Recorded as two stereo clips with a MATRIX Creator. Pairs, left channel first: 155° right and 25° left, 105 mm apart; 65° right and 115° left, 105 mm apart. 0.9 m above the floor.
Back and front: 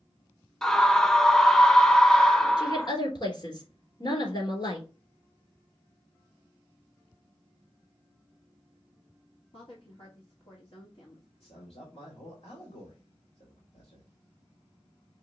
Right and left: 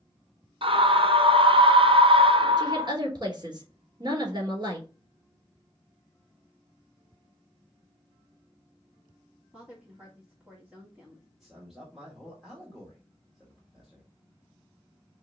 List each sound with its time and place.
0.6 s a scream: 120° left, 1.0 m
2.6 s a woman speaking: 160° left, 3 m
9.5 s a woman speaking: 170° right, 1.8 m
11.4 s a man speaking: 160° right, 2.5 m